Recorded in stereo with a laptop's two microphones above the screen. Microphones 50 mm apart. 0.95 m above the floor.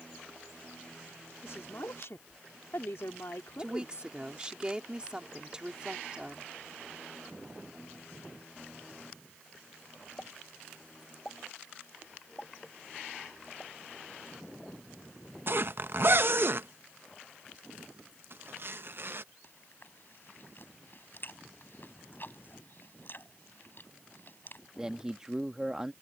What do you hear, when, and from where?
1.4 s a woman speaking: 75° left (ahead or behind)
3.6 s a woman speaking: 25° right (ahead or behind)
10.2 s a pop: 30° left (ahead or behind)
15.5 s a zipper: 50° right (ahead or behind)
19.4 s chewing: 50° left (ahead or behind)
24.8 s a man speaking: 10° right (ahead or behind)